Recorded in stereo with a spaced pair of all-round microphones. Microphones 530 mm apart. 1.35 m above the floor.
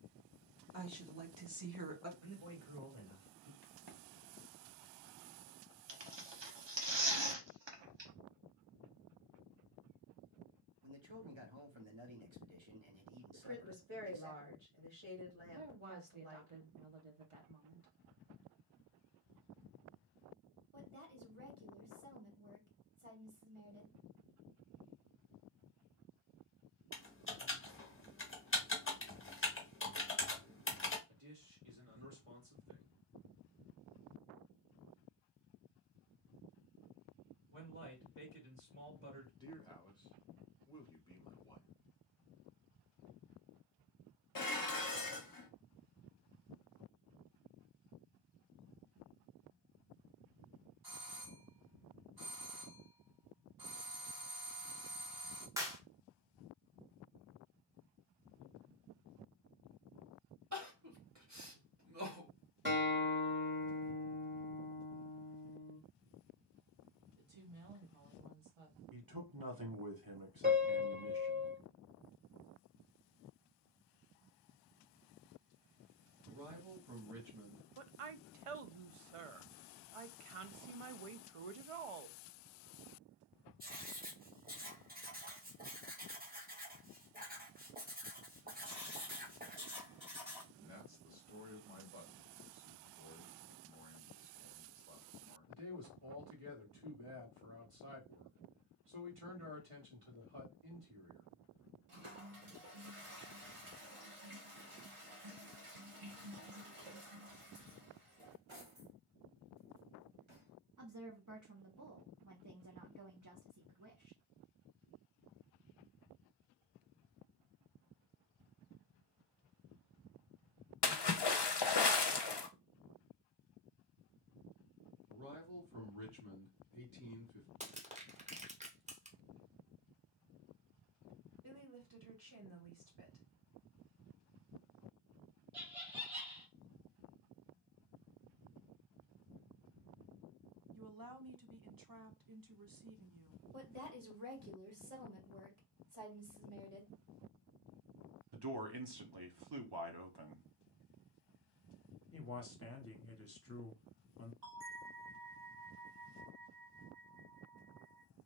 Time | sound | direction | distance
0.7 | a woman speaking | 60° right (ahead or behind) | 1.5 m
2.2 | a man speaking | 75° right (ahead or behind) | 1.6 m
3.6 | a crack | 50° right (ahead or behind) | 1.1 m
5.9 | tearing paper | 55° right (ahead or behind) | 0.7 m
10.8 | a man speaking | 60° right (ahead or behind) | 1.0 m
13.3 | a woman speaking | 60° right (ahead or behind) | 1.4 m
15.5 | a woman speaking | 70° right (ahead or behind) | 1.0 m
20.7 | a woman speaking | 70° right (ahead or behind) | 1.3 m
26.9 | typing on a keyboard | 25° left (ahead or behind) | 0.8 m
31.1 | a man speaking | 80° right | 1.6 m
37.5 | a man speaking | 75° right (ahead or behind) | 1.7 m
39.4 | a man speaking | 10° left (ahead or behind) | 0.7 m
44.4 | dishes clattering | 45° left (ahead or behind) | 0.6 m
50.8 | a doorbell | 45° right (ahead or behind) | 0.9 m
55.6 | a clap | 5° right (ahead or behind) | 0.8 m
60.5 | crying | 30° right (ahead or behind) | 1.1 m
62.6 | a guitar | 20° right (ahead or behind) | 1.3 m
67.2 | a woman speaking | 85° right | 1.0 m
68.9 | a man speaking | 40° right (ahead or behind) | 1.1 m
70.4 | a piano | 20° right (ahead or behind) | 0.9 m
76.3 | a man speaking | 60° right (ahead or behind) | 1.8 m
77.8 | a woman speaking | 80° right | 0.5 m
83.6 | writing | 20° right (ahead or behind) | 0.8 m
88.6 | writing | 60° right (ahead or behind) | 2 m
90.5 | a man speaking | 80° right | 1.6 m
95.5 | a man speaking | 85° right | 1.5 m
101.9 | a toilet flushing | 75° right (ahead or behind) | 1.1 m
108.2 | cutlery clinking | 60° right (ahead or behind) | 1.1 m
110.8 | a woman speaking | 35° right (ahead or behind) | 0.7 m
120.8 | a splash | 50° left (ahead or behind) | 0.6 m
125.1 | a man speaking | 60° right (ahead or behind) | 1.7 m
127.6 | crushing | 15° right (ahead or behind) | 0.7 m
131.4 | a woman speaking | 45° right (ahead or behind) | 1.2 m
135.5 | laughter | 65° right (ahead or behind) | 1.7 m
140.7 | a woman speaking | 45° right (ahead or behind) | 0.6 m
143.5 | a woman speaking | 70° right (ahead or behind) | 1.6 m
148.3 | a man speaking | 50° right (ahead or behind) | 0.7 m
152.1 | a man speaking | 25° left (ahead or behind) | 0.9 m
154.4 | a bell | 50° right (ahead or behind) | 1.5 m